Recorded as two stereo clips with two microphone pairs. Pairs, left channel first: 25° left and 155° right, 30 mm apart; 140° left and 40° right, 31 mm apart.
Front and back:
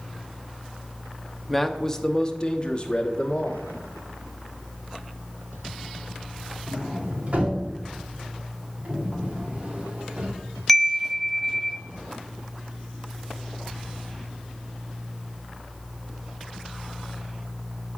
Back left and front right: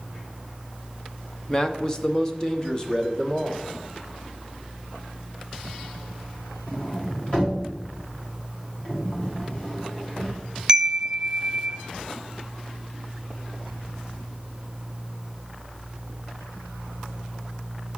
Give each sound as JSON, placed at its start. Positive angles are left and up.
{"t": 1.5, "sound": "a man speaking", "azimuth_deg": 115, "distance_m": 0.7}
{"t": 6.7, "sound": "a sliding door", "azimuth_deg": -175, "distance_m": 2.5}
{"t": 10.7, "sound": "a chime", "azimuth_deg": -40, "distance_m": 0.9}